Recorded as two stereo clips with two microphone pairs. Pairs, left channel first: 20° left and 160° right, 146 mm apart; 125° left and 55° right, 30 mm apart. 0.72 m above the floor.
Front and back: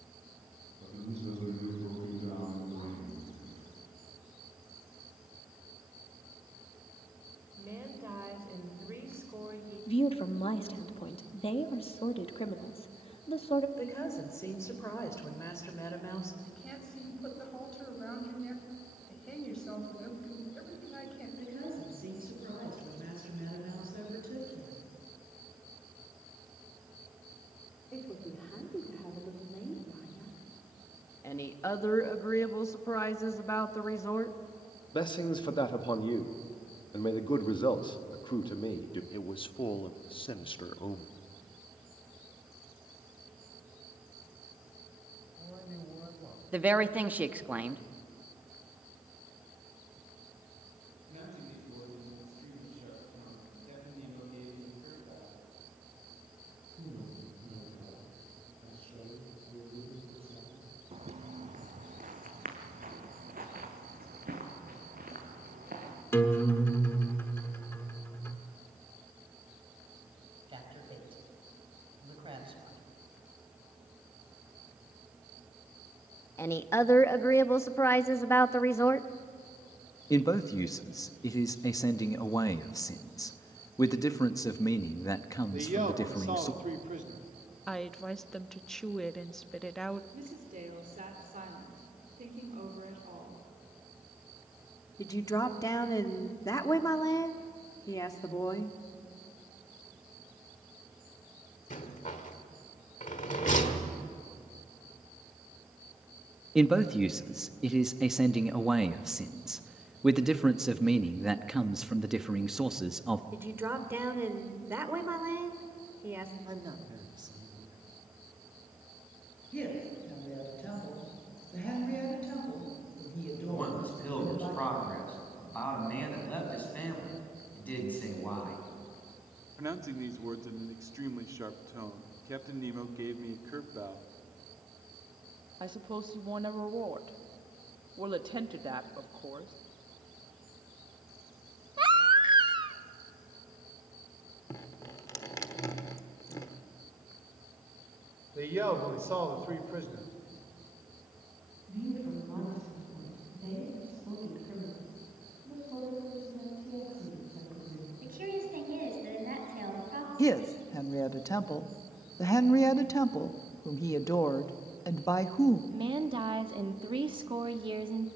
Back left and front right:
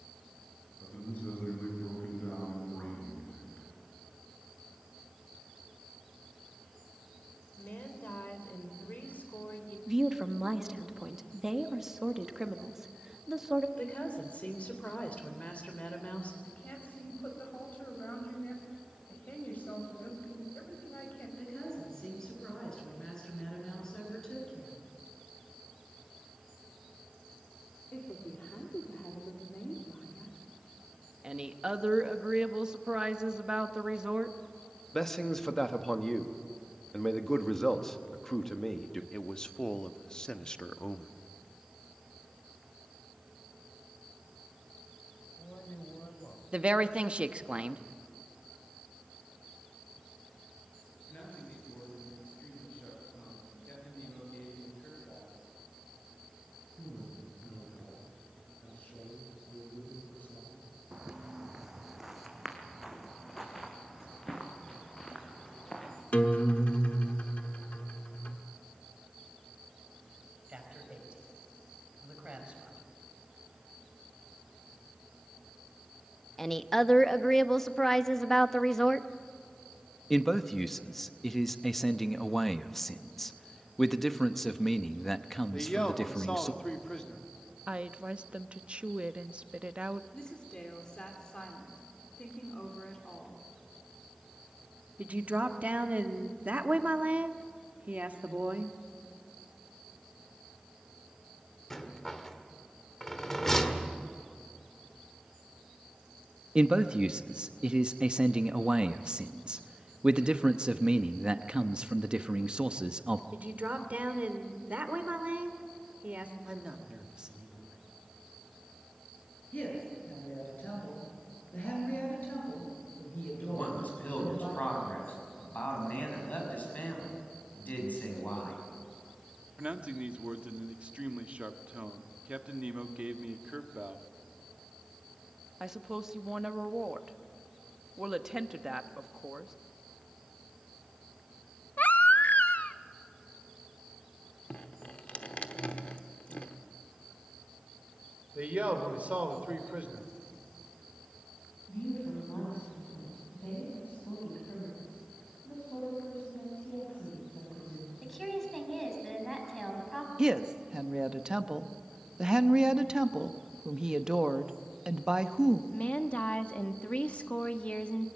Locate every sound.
0.8 s a man speaking: 155° left, 9 m
7.6 s a woman speaking: 125° left, 3.5 m
9.9 s a woman speaking: 10° left, 1.2 m
13.8 s a woman speaking: 90° left, 3.5 m
16.4 s a woman speaking: 105° left, 5 m
21.4 s a woman speaking: 170° right, 9.5 m
27.9 s a woman speaking: 100° left, 2 m
31.2 s a woman speaking: 30° right, 0.9 m
34.9 s a man speaking: 55° left, 1.2 m
39.1 s a man speaking: 65° left, 0.9 m
45.2 s a man speaking: 120° left, 3 m
46.5 s a woman speaking: 85° right, 0.8 m
51.1 s a man speaking: 160° left, 10 m
56.8 s a man speaking: 150° left, 8 m
60.9 s footsteps: 120° right, 1.8 m; by 66.0 s 165° right, 4.5 m
66.1 s a guitar: 90° left, 1.4 m
70.5 s a man speaking: 110° right, 5 m
76.4 s a woman speaking: 60° left, 0.7 m
80.1 s a man speaking: 50° left, 0.8 m
85.5 s a man speaking: 175° right, 1.7 m
87.7 s a woman speaking: 65° right, 0.6 m
90.1 s a woman speaking: straight behind, 2 m
95.0 s a woman speaking: 45° right, 1.4 m
101.7 s a rattle: 50° left, 1.6 m
106.5 s a man speaking: 75° right, 0.7 m
113.3 s a woman speaking: 85° right, 2.0 m
116.5 s a man speaking: 105° right, 1.9 m
119.5 s a woman speaking: 100° left, 9 m
123.5 s a man speaking: 95° left, 6.5 m
129.6 s a man speaking: 95° right, 1.2 m
135.6 s a woman speaking: 120° right, 0.9 m
141.8 s a baby crying: 140° left, 0.5 m
144.5 s dripping: 85° left, 1.0 m
148.3 s a man speaking: 90° right, 2.5 m
151.7 s a woman speaking: 120° left, 5.5 m
158.0 s a woman speaking: 150° right, 5 m
160.2 s a woman speaking: 20° right, 0.9 m
165.7 s a woman speaking: 150° left, 1.2 m